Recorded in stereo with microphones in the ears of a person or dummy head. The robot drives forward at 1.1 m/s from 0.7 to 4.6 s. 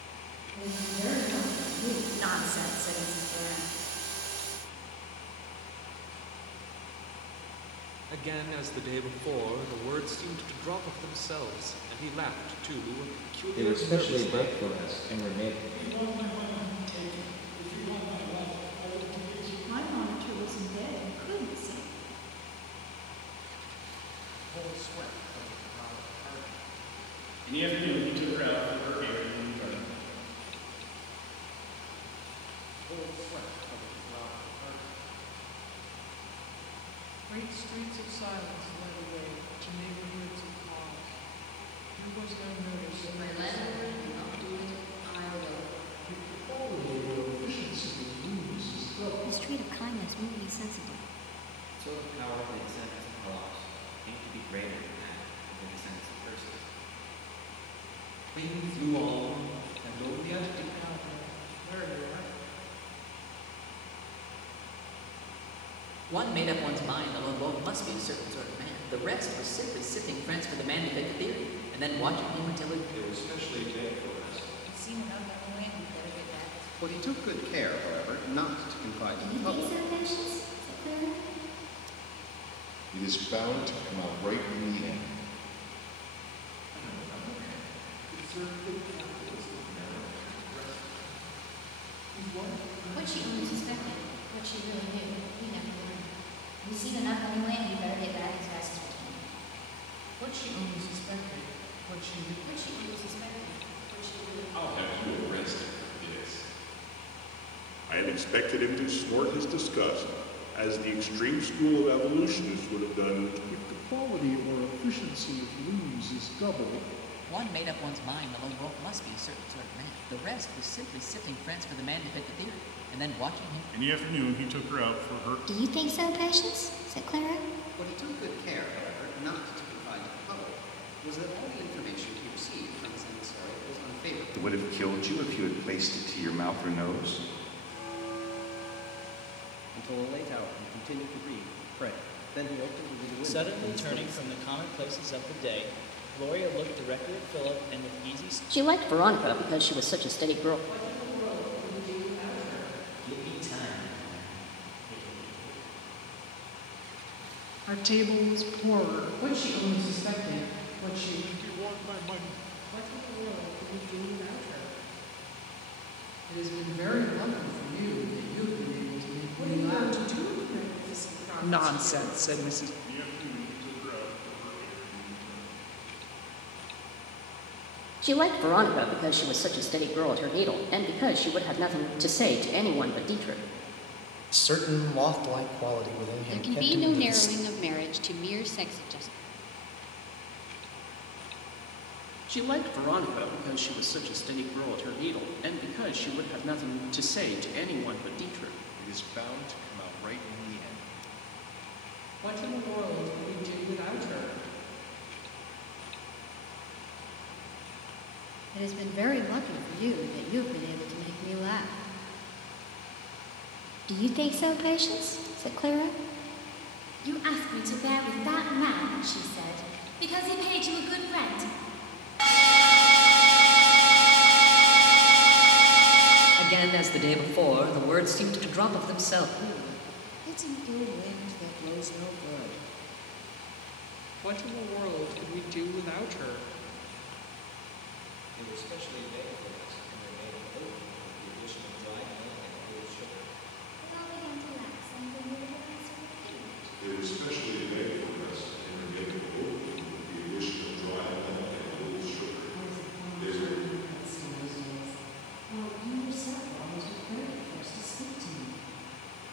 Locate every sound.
0.6 s a woman speaking: 15° left (ahead or behind), 3.5 m; by 2.0 s 25° left (ahead or behind), 2 m
2.1 s a woman speaking: 85° right, 1.3 m; by 3.7 s 35° right (ahead or behind), 2 m
8.1 s a man speaking: 30° right (ahead or behind), 0.6 m
13.6 s a man speaking: 20° left (ahead or behind), 1.3 m
15.6 s a man speaking: 60° left (ahead or behind), 4 m
19.7 s a woman speaking: 45° right (ahead or behind), 1.9 m
24.3 s a man speaking: 45° left (ahead or behind), 2.5 m
27.5 s a man speaking: 60° left (ahead or behind), 3 m
32.7 s a man speaking: 45° left (ahead or behind), 1.3 m
37.3 s a woman speaking: 55° left (ahead or behind), 1.4 m
43.0 s a woman speaking: 70° left (ahead or behind), 4 m
46.1 s a man speaking: 60° left (ahead or behind), 4.5 m
49.2 s a woman speaking: 15° left (ahead or behind), 0.8 m
51.7 s a man speaking: 45° right (ahead or behind), 2.5 m
58.4 s a man speaking: 50° left (ahead or behind), 2 m
60.7 s a man speaking: 75° left (ahead or behind), 1.6 m
66.1 s a man speaking: 15° right (ahead or behind), 1.4 m
72.9 s a man speaking: 5° left (ahead or behind), 4 m
74.6 s a woman speaking: 55° left (ahead or behind), 1.4 m
76.8 s a man speaking: 55° left (ahead or behind), 1.1 m
79.2 s a woman speaking: 40° right (ahead or behind), 3 m
82.9 s a man speaking: 30° left (ahead or behind), 2.5 m
86.7 s a man speaking: 10° left (ahead or behind), 4 m
93.0 s a woman speaking: 45° left (ahead or behind), 2.5 m
96.6 s a woman speaking: 55° left (ahead or behind), 3.5 m
100.2 s a woman speaking: 30° right (ahead or behind), 1.5 m
102.5 s a woman speaking: 75° left (ahead or behind), 3 m
104.5 s a man speaking: 50° left (ahead or behind), 3 m
107.9 s a man speaking: 55° left (ahead or behind), 1.0 m
113.5 s a man speaking: 70° left (ahead or behind), 0.6 m
117.3 s a man speaking: 20° left (ahead or behind), 0.8 m
123.7 s a man speaking: 70° right (ahead or behind), 0.7 m
125.5 s a woman speaking: 20° left (ahead or behind), 1.0 m
127.8 s a man speaking: 70° left (ahead or behind), 1.6 m
134.3 s a man speaking: 15° left (ahead or behind), 1.1 m
137.7 s a bell: 70° left (ahead or behind), 2.5 m
139.7 s a man speaking: 50° left (ahead or behind), 0.7 m
143.2 s a man speaking: 40° left (ahead or behind), 0.8 m
148.5 s a woman speaking: 25° left (ahead or behind), 0.6 m
150.7 s a woman speaking: 50° left (ahead or behind), 4 m
153.0 s a man speaking: 55° left (ahead or behind), 4 m
157.7 s a woman speaking: 70° left (ahead or behind), 0.8 m
159.2 s a woman speaking: 60° left (ahead or behind), 1.4 m
161.3 s a man speaking: 20° right (ahead or behind), 0.7 m
162.7 s a woman speaking: 50° right (ahead or behind), 2 m
166.3 s a woman speaking: 80° left, 3 m
169.4 s a woman speaking: 80° left, 2.5 m
171.4 s a woman speaking: 60° left (ahead or behind), 0.5 m
172.8 s a man speaking: 30° left (ahead or behind), 2 m
178.0 s a woman speaking: 20° left (ahead or behind), 0.8 m
184.3 s a man speaking: 35° left (ahead or behind), 1.0 m
186.3 s a woman speaking: 50° left (ahead or behind), 0.6 m
192.3 s a woman speaking: 70° left (ahead or behind), 1.0 m
198.8 s a man speaking: 60° left (ahead or behind), 1.0 m
202.2 s a woman speaking: 75° left (ahead or behind), 2 m
208.5 s a woman speaking: 45° left (ahead or behind), 0.8 m
213.9 s a woman speaking: 35° left (ahead or behind), 0.7 m
217.0 s a woman speaking: 75° left (ahead or behind), 1.8 m
222.2 s an alarm: 5° left (ahead or behind), 3 m
226.4 s a man speaking: 60° left (ahead or behind), 0.9 m
229.4 s a woman speaking: 85° left, 0.8 m
234.2 s a woman speaking: 60° left (ahead or behind), 0.8 m
238.4 s a man speaking: 65° left (ahead or behind), 1.9 m
243.8 s a woman speaking: 55° left (ahead or behind), 1.7 m
246.8 s a man speaking: 70° left (ahead or behind), 5 m
252.5 s a woman speaking: 45° left (ahead or behind), 3 m